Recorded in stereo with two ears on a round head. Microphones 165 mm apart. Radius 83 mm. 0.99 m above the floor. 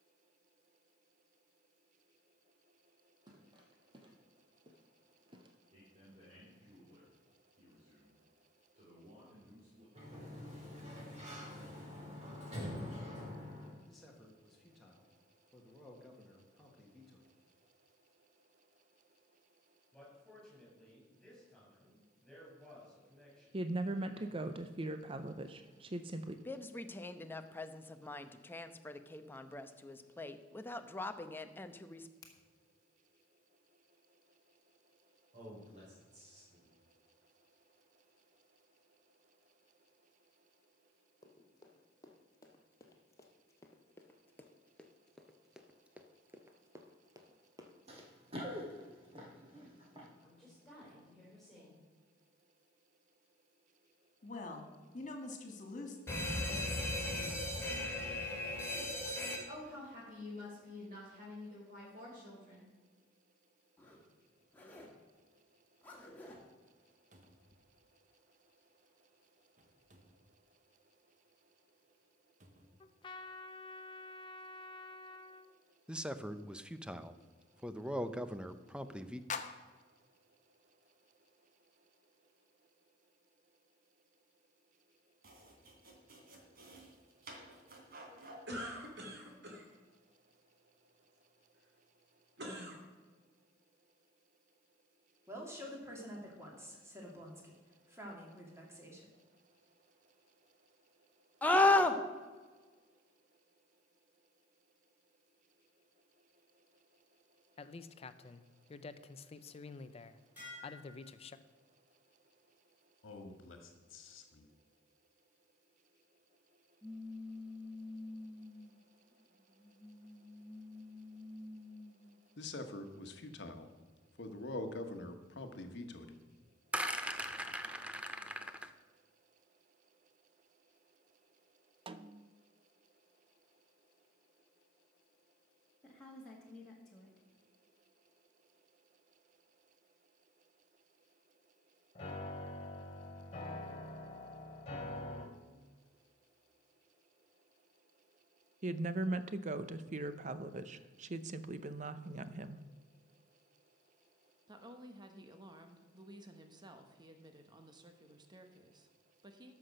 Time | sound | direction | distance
3.3 | footsteps | 25° right (ahead or behind) | 2 m
5.7 | a man speaking | 35° right (ahead or behind) | 4 m
9.9 | a sliding door | 40° right (ahead or behind) | 5 m
13.9 | a man speaking | centre (ahead or behind) | 1.5 m
19.9 | a man speaking | 5° left (ahead or behind) | 6.5 m
23.5 | a woman speaking | 30° right (ahead or behind) | 0.5 m
26.4 | a woman speaking | 10° left (ahead or behind) | 0.8 m
32.2 | a finger snap | 20° left (ahead or behind) | 1.7 m
35.3 | a man speaking | 40° right (ahead or behind) | 5 m
41.2 | running footsteps | 20° left (ahead or behind) | 2.5 m
47.9 | running footsteps | 35° right (ahead or behind) | 2 m
50.2 | a woman speaking | centre (ahead or behind) | 4 m
54.2 | a woman speaking | 45° left (ahead or behind) | 1.9 m
56.1 | an alarm | 15° left (ahead or behind) | 3 m
59.5 | a woman speaking | 50° right (ahead or behind) | 4 m
63.8 | a zipper | 10° left (ahead or behind) | 2 m
67.1 | a cupboard door | 40° right (ahead or behind) | 1.3 m
72.8 | a trumpet | 25° left (ahead or behind) | 0.5 m
75.9 | a man speaking | 5° right (ahead or behind) | 0.6 m
79.3 | a clap | 45° left (ahead or behind) | 0.9 m
85.2 | chopping | 60° right (ahead or behind) | 2.5 m
88.5 | a cough | 70° right (ahead or behind) | 2.5 m
95.3 | a woman speaking | 15° right (ahead or behind) | 2.5 m
101.4 | a scream | 10° left (ahead or behind) | 1.0 m
107.6 | a man speaking | 35° left (ahead or behind) | 0.6 m
110.4 | dishes clattering | 10° right (ahead or behind) | 6 m
113.0 | a man speaking | 80° left | 1.5 m
116.8 | a pop | 5° right (ahead or behind) | 0.7 m
122.4 | a man speaking | 70° left (ahead or behind) | 1.2 m
126.7 | a rattle | 10° right (ahead or behind) | 0.6 m
131.9 | a snare drum | 30° right (ahead or behind) | 0.5 m
135.8 | a woman speaking | 5° left (ahead or behind) | 1.9 m
141.9 | a piano | 35° left (ahead or behind) | 2 m
148.6 | a woman speaking | 40° right (ahead or behind) | 0.6 m
154.5 | a woman speaking | 25° right (ahead or behind) | 1.0 m